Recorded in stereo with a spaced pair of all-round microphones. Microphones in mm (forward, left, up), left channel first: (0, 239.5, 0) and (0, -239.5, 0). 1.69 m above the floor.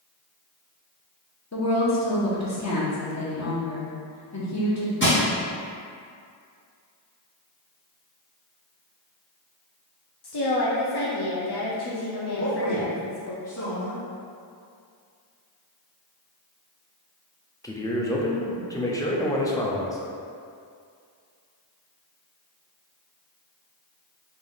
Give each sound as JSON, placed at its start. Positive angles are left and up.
{"t": 1.5, "sound": "a woman speaking", "side_deg": 35, "distance_m": 0.9}
{"t": 5.0, "sound": "crushing", "side_deg": 25, "distance_m": 1.2}
{"t": 10.2, "sound": "a woman speaking", "side_deg": 55, "distance_m": 0.6}
{"t": 12.3, "sound": "a man speaking", "side_deg": 30, "distance_m": 1.8}
{"t": 17.6, "sound": "a man speaking", "side_deg": 5, "distance_m": 0.5}